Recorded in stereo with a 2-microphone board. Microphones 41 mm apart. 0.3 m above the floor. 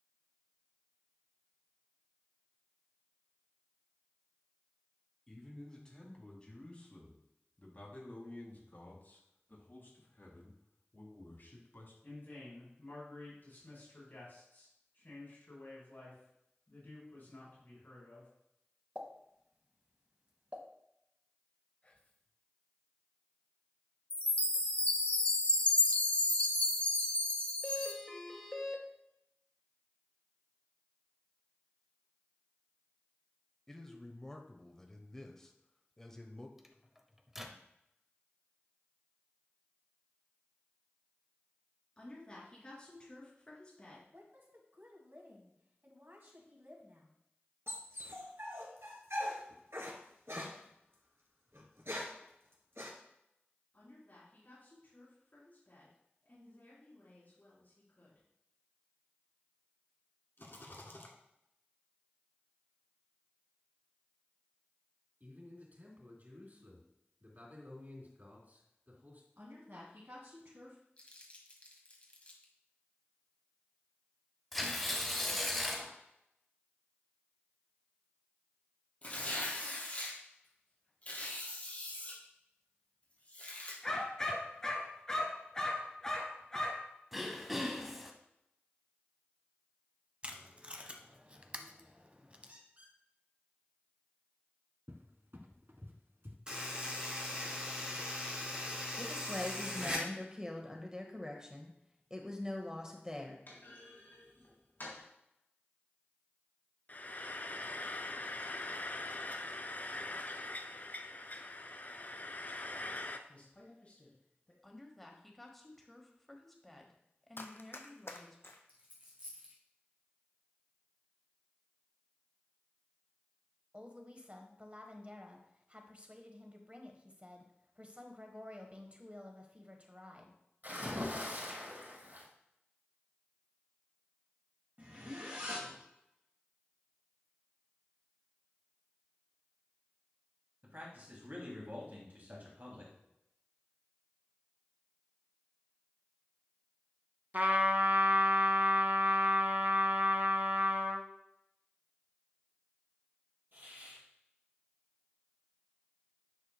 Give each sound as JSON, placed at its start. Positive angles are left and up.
{"t": 5.3, "sound": "a man speaking", "side_deg": 15, "distance_m": 2.5}
{"t": 12.0, "sound": "a man speaking", "side_deg": 50, "distance_m": 4.0}
{"t": 18.9, "sound": "a pop", "side_deg": -35, "distance_m": 1.0}
{"t": 21.8, "sound": "whispering", "side_deg": 35, "distance_m": 1.1}
{"t": 24.1, "sound": "a chime", "side_deg": 35, "distance_m": 0.9}
{"t": 27.6, "sound": "a doorbell", "side_deg": 15, "distance_m": 1.4}
{"t": 33.7, "sound": "a man speaking", "side_deg": 10, "distance_m": 0.9}
{"t": 36.6, "sound": "a microwave", "side_deg": -10, "distance_m": 0.7}
{"t": 42.0, "sound": "a woman speaking", "side_deg": 20, "distance_m": 3.5}
{"t": 44.1, "sound": "a woman speaking", "side_deg": -55, "distance_m": 1.9}
{"t": 47.7, "sound": "a dog barking", "side_deg": -80, "distance_m": 1.6}
{"t": 53.7, "sound": "a woman speaking", "side_deg": 45, "distance_m": 3.5}
{"t": 60.4, "sound": "a rattle", "side_deg": 70, "distance_m": 1.6}
{"t": 65.2, "sound": "a man speaking", "side_deg": -45, "distance_m": 3.0}
{"t": 69.4, "sound": "a woman speaking", "side_deg": -65, "distance_m": 2.0}
{"t": 71.0, "sound": "crumpling", "side_deg": 35, "distance_m": 1.6}
{"t": 74.5, "sound": "tearing paper", "side_deg": 5, "distance_m": 1.8}
{"t": 79.0, "sound": "tearing paper", "side_deg": 35, "distance_m": 3.0}
{"t": 83.8, "sound": "a dog barking", "side_deg": 15, "distance_m": 1.3}
{"t": 87.1, "sound": "throat clearing", "side_deg": -5, "distance_m": 0.9}
{"t": 90.2, "sound": "tape being pulled", "side_deg": -30, "distance_m": 0.7}
{"t": 92.5, "sound": "a squeak", "side_deg": -45, "distance_m": 2.0}
{"t": 94.9, "sound": "a cupboard door", "side_deg": -70, "distance_m": 1.0}
{"t": 96.5, "sound": "a buzzer", "side_deg": -20, "distance_m": 3.5}
{"t": 99.0, "sound": "a woman speaking", "side_deg": -15, "distance_m": 1.2}
{"t": 103.5, "sound": "a clunk", "side_deg": 55, "distance_m": 3.5}
{"t": 106.9, "sound": "frying", "side_deg": 40, "distance_m": 0.6}
{"t": 113.3, "sound": "a man speaking", "side_deg": 35, "distance_m": 1.9}
{"t": 114.6, "sound": "a woman speaking", "side_deg": 5, "distance_m": 1.3}
{"t": 117.4, "sound": "running footsteps", "side_deg": 60, "distance_m": 0.7}
{"t": 118.7, "sound": "a dropped coin", "side_deg": -35, "distance_m": 2.5}
{"t": 123.7, "sound": "a woman speaking", "side_deg": -30, "distance_m": 1.1}
{"t": 130.6, "sound": "a splash", "side_deg": -50, "distance_m": 2.5}
{"t": 134.8, "sound": "a zipper", "side_deg": -40, "distance_m": 4.5}
{"t": 140.6, "sound": "a man speaking", "side_deg": -50, "distance_m": 2.0}
{"t": 147.3, "sound": "a trumpet", "side_deg": -45, "distance_m": 0.7}
{"t": 153.5, "sound": "a hiss", "side_deg": -55, "distance_m": 3.5}